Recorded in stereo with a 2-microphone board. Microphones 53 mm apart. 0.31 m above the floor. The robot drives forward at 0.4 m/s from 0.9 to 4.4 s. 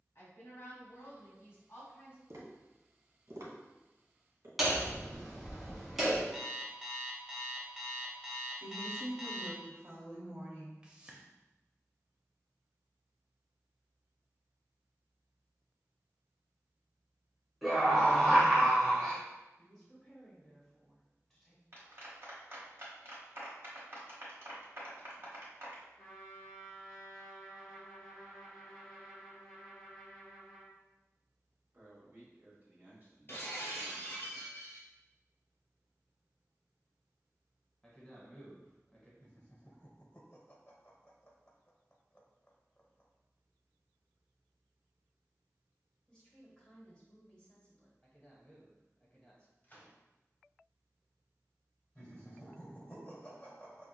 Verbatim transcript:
I've been around the world and have used all kinds of She hastened to work the following morning. He was preparing, therefore, to take... About a week after the accident, I could not move. I could... This trait of kindness moved me sensibly. I could not move. I could not...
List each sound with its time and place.
0.1 s a woman speaking: 50° left (ahead or behind), 1.9 m; by 2.2 s 45° left (ahead or behind), 2 m
2.3 s tapping: 70° right (ahead or behind), 1.1 m; by 4.5 s 50° right (ahead or behind), 1.3 m
4.6 s hammering: centre (ahead or behind), 1.4 m
6.3 s an alarm clock: 5° right (ahead or behind), 1.0 m
8.6 s a woman speaking: 50° right (ahead or behind), 1.4 m
10.8 s a whoosh: 15° right (ahead or behind), 0.7 m
17.6 s a scream: centre (ahead or behind), 1.0 m
19.6 s a woman speaking: 5° left (ahead or behind), 1.0 m
21.7 s a clap: 50° right (ahead or behind), 1.4 m
26.0 s a trumpet: 10° left (ahead or behind), 1.0 m
31.7 s a man speaking: 35° right (ahead or behind), 1.4 m
33.3 s breaking glass: 40° left (ahead or behind), 1.7 m
37.8 s a man speaking: 15° left (ahead or behind), 1.2 m
39.2 s laughter: 25° left (ahead or behind), 1.0 m
46.1 s a woman speaking: 15° left (ahead or behind), 1.5 m
48.0 s a man speaking: 15° left (ahead or behind), 1.0 m
49.6 s a gunshot: 30° left (ahead or behind), 1.8 m
52.0 s laughter: 20° left (ahead or behind), 1.6 m